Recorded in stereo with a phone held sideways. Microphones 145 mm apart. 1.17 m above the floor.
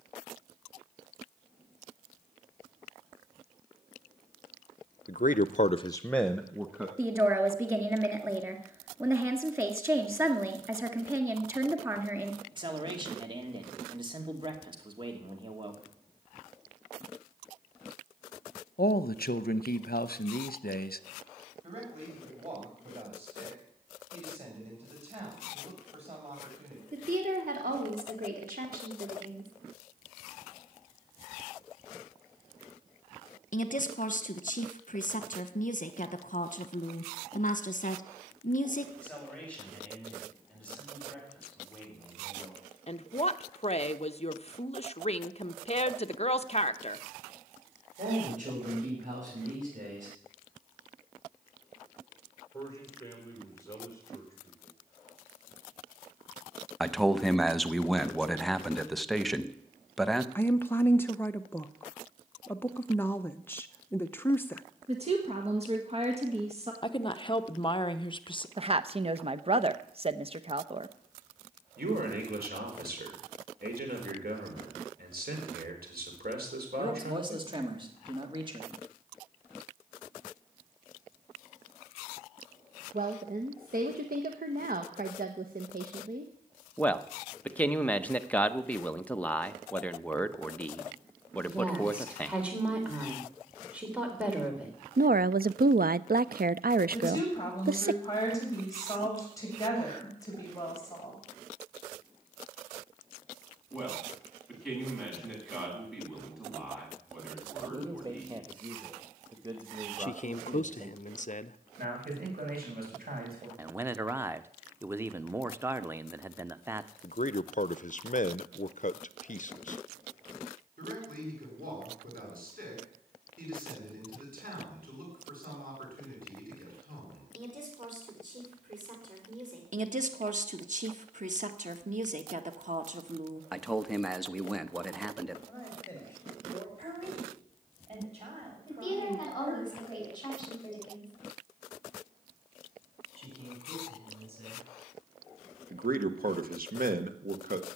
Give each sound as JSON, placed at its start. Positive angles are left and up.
{"t": 5.1, "sound": "a man speaking", "side_deg": 55, "distance_m": 0.8}
{"t": 7.0, "sound": "a woman speaking", "side_deg": -20, "distance_m": 2.0}
{"t": 12.5, "sound": "a man speaking", "side_deg": -30, "distance_m": 2.5}
{"t": 18.8, "sound": "a man speaking", "side_deg": 80, "distance_m": 0.8}
{"t": 21.6, "sound": "a man speaking", "side_deg": -45, "distance_m": 7.0}
{"t": 26.9, "sound": "a woman speaking", "side_deg": -70, "distance_m": 3.5}
{"t": 33.5, "sound": "a woman speaking", "side_deg": 60, "distance_m": 1.1}
{"t": 39.0, "sound": "a man speaking", "side_deg": 10, "distance_m": 8.0}
{"t": 42.9, "sound": "a woman speaking", "side_deg": 45, "distance_m": 0.7}
{"t": 48.0, "sound": "a man speaking", "side_deg": -60, "distance_m": 5.5}
{"t": 52.5, "sound": "a man speaking", "side_deg": 20, "distance_m": 4.5}
{"t": 56.8, "sound": "a man speaking", "side_deg": 0, "distance_m": 0.9}
{"t": 60.4, "sound": "a woman speaking", "side_deg": 15, "distance_m": 0.7}
{"t": 64.9, "sound": "a woman speaking", "side_deg": -40, "distance_m": 1.7}
{"t": 66.8, "sound": "a woman speaking", "side_deg": 35, "distance_m": 0.8}
{"t": 68.6, "sound": "a woman speaking", "side_deg": -40, "distance_m": 0.9}
{"t": 71.8, "sound": "a man speaking", "side_deg": -85, "distance_m": 4.0}
{"t": 76.8, "sound": "a man speaking", "side_deg": -30, "distance_m": 3.0}
{"t": 82.9, "sound": "a woman speaking", "side_deg": -70, "distance_m": 1.1}
{"t": 86.8, "sound": "a man speaking", "side_deg": 10, "distance_m": 0.9}
{"t": 91.5, "sound": "a woman speaking", "side_deg": -10, "distance_m": 4.0}
{"t": 95.0, "sound": "a woman speaking", "side_deg": -75, "distance_m": 0.5}
{"t": 96.9, "sound": "a woman speaking", "side_deg": 20, "distance_m": 7.0}
{"t": 103.7, "sound": "a man speaking", "side_deg": 0, "distance_m": 8.5}
{"t": 107.7, "sound": "a man speaking", "side_deg": -25, "distance_m": 1.4}
{"t": 110.0, "sound": "a man speaking", "side_deg": 55, "distance_m": 0.6}
{"t": 111.8, "sound": "a man speaking", "side_deg": -80, "distance_m": 6.5}
{"t": 113.6, "sound": "a man speaking", "side_deg": -15, "distance_m": 0.7}
{"t": 117.0, "sound": "a man speaking", "side_deg": 55, "distance_m": 0.5}
{"t": 120.8, "sound": "a man speaking", "side_deg": -70, "distance_m": 9.5}
{"t": 127.3, "sound": "a woman speaking", "side_deg": -55, "distance_m": 4.5}
{"t": 129.7, "sound": "a woman speaking", "side_deg": -55, "distance_m": 1.5}
{"t": 133.5, "sound": "a man speaking", "side_deg": 0, "distance_m": 1.0}
{"t": 135.5, "sound": "a man speaking", "side_deg": 15, "distance_m": 6.0}
{"t": 136.8, "sound": "a woman speaking", "side_deg": -45, "distance_m": 6.5}
{"t": 138.7, "sound": "a woman speaking", "side_deg": 30, "distance_m": 6.5}
{"t": 143.2, "sound": "a man speaking", "side_deg": -40, "distance_m": 7.0}
{"t": 145.7, "sound": "a man speaking", "side_deg": -70, "distance_m": 1.3}